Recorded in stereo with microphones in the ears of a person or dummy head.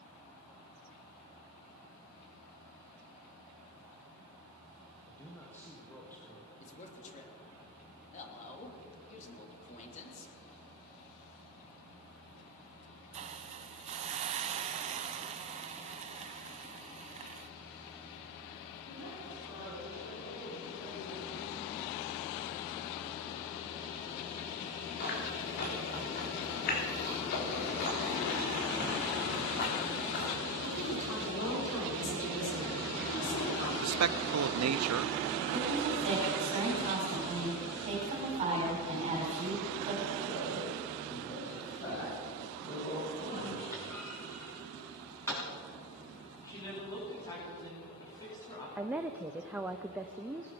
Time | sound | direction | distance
5.1 | a man speaking | 10° left (ahead or behind) | 1.7 m
6.6 | a man speaking | 40° left (ahead or behind) | 3 m
13.1 | a hiss | 30° right (ahead or behind) | 0.5 m
18.9 | a woman speaking | 75° left (ahead or behind) | 5 m
25.0 | chewing | 55° left (ahead or behind) | 3.5 m
30.6 | a woman speaking | 90° left | 6 m
33.8 | a man speaking | 75° right (ahead or behind) | 0.7 m
35.5 | a woman speaking | 30° right (ahead or behind) | 4 m
40.2 | a man speaking | 40° left (ahead or behind) | 8 m
43.7 | a clunk | 15° left (ahead or behind) | 5 m
46.4 | a woman speaking | 20° left (ahead or behind) | 4 m
48.8 | a woman speaking | 5° right (ahead or behind) | 0.6 m